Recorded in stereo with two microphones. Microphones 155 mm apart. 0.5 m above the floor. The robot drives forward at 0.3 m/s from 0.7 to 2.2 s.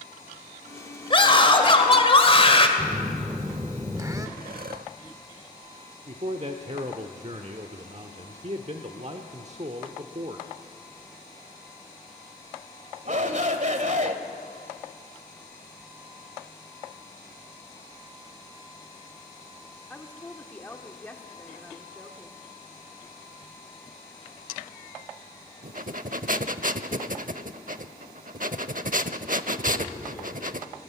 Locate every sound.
1.1 s a scream: 35° left (ahead or behind), 2.5 m; by 2.7 s 40° left (ahead or behind), 2.5 m
2.8 s a phone buzzing: 20° right (ahead or behind), 0.9 m
4.4 s breathing: 75° right (ahead or behind), 0.6 m
6.1 s a man speaking: 45° right (ahead or behind), 1.0 m
13.1 s a shout: 50° right (ahead or behind), 1.9 m
19.9 s a woman speaking: 10° left (ahead or behind), 1.4 m
25.6 s breathing: 60° right (ahead or behind), 0.7 m
29.6 s tearing paper: 75° left (ahead or behind), 3 m